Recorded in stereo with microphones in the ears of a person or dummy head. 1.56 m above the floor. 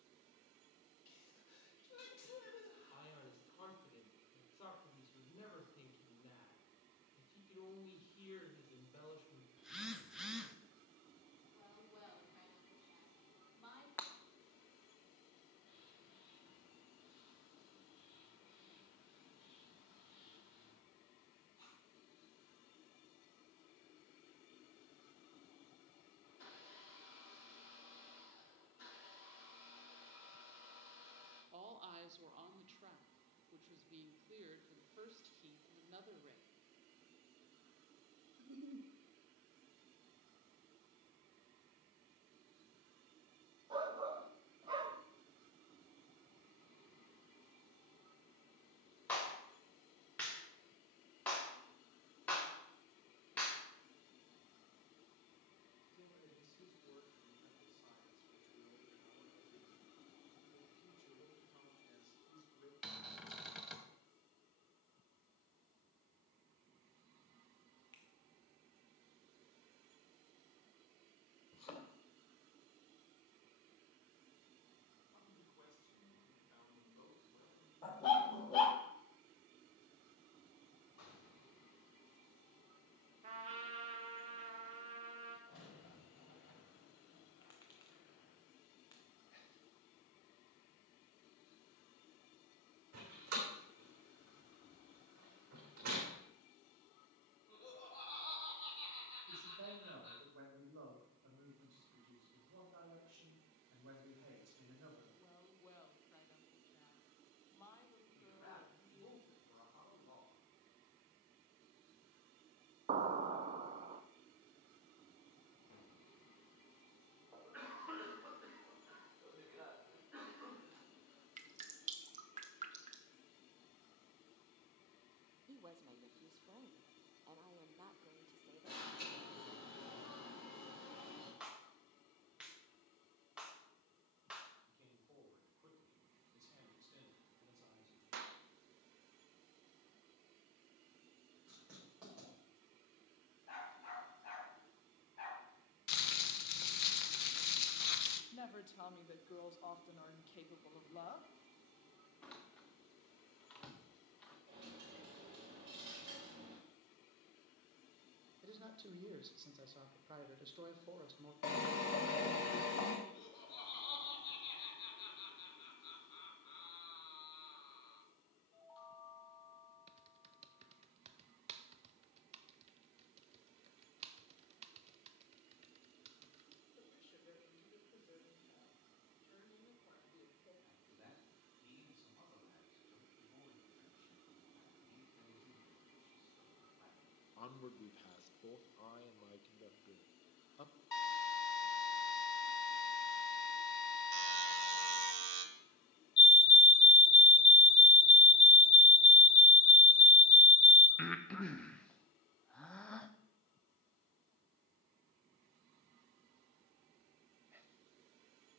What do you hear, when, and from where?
1.1 s a sneeze: 70° left (ahead or behind), 4.5 m
2.9 s a man speaking: 45° left (ahead or behind), 4 m
9.6 s a phone buzzing: 5° left (ahead or behind), 0.7 m
11.5 s a woman speaking: 5° right (ahead or behind), 4.5 m
14.0 s breaking glass: 15° left (ahead or behind), 0.8 m
15.7 s a bird: 80° left, 3.5 m
21.6 s a zipper: 15° left (ahead or behind), 3.5 m
26.3 s a blender: 75° left (ahead or behind), 4.5 m
31.5 s a woman speaking: 35° right (ahead or behind), 0.9 m
38.4 s a giggle: 65° right (ahead or behind), 0.9 m
43.7 s a shout: 20° right (ahead or behind), 0.6 m
49.1 s a clap: 5° left (ahead or behind), 2.5 m
55.9 s a man speaking: 75° left (ahead or behind), 2.5 m
62.8 s a cupboard door: 5° left (ahead or behind), 1.4 m
67.9 s a finger snap: 20° left (ahead or behind), 1.1 m
71.5 s a thud: 40° left (ahead or behind), 2.5 m
75.1 s a man speaking: 70° left (ahead or behind), 5.5 m
77.8 s a dog barking: 35° left (ahead or behind), 2.5 m
81.0 s an explosion: 75° left (ahead or behind), 6 m
83.2 s a trumpet: 40° right (ahead or behind), 1.8 m
85.5 s a crack: 80° left, 5 m
87.4 s tapping: 20° left (ahead or behind), 1.5 m
89.3 s whispering: 70° left (ahead or behind), 1.9 m
92.9 s a door slam: 60° right (ahead or behind), 3.5 m
97.5 s laughter: 35° left (ahead or behind), 3.5 m
99.3 s a man speaking: 70° right (ahead or behind), 2.5 m
105.1 s a woman speaking: 10° left (ahead or behind), 1.4 m
108.2 s a man speaking: 80° left, 2.5 m
112.9 s an explosion: 40° right (ahead or behind), 0.6 m
115.7 s a gunshot: 35° left (ahead or behind), 2 m
117.3 s a cough: 15° right (ahead or behind), 3 m
121.4 s dripping: 45° right (ahead or behind), 0.7 m
125.5 s a woman speaking: 20° right (ahead or behind), 0.7 m
128.7 s an alarm: 50° left (ahead or behind), 4.5 m
131.4 s a clap: 10° right (ahead or behind), 1.6 m
134.7 s a man speaking: 20° right (ahead or behind), 3.5 m
138.1 s a clap: 65° right (ahead or behind), 0.8 m
141.5 s writing: 10° right (ahead or behind), 5.5 m
143.5 s a dog barking: 45° left (ahead or behind), 3.5 m
145.9 s crumpling: 60° left (ahead or behind), 1.0 m
148.3 s a woman speaking: 45° left (ahead or behind), 0.9 m
152.2 s a door slam: centre (ahead or behind), 1.5 m
154.5 s a dropped coin: 30° right (ahead or behind), 1.3 m
158.4 s a man speaking: 20° right (ahead or behind), 1.0 m
161.4 s a drill: 65° left (ahead or behind), 2 m
163.1 s laughter: 35° left (ahead or behind), 3 m
168.5 s a chime: 25° left (ahead or behind), 1.9 m
169.9 s typing on a keyboard: 30° right (ahead or behind), 0.5 m
176.8 s a woman speaking: 45° left (ahead or behind), 2.5 m
180.6 s a man speaking: 15° right (ahead or behind), 6 m
187.4 s a man speaking: 40° left (ahead or behind), 0.7 m
190.9 s a drill: 25° left (ahead or behind), 1.7 m
194.1 s a buzzer: 65° right (ahead or behind), 1.1 m
196.2 s a fire alarm: 30° left (ahead or behind), 2 m
201.0 s breathing: centre (ahead or behind), 0.7 m
207.5 s whispering: 5° right (ahead or behind), 1.2 m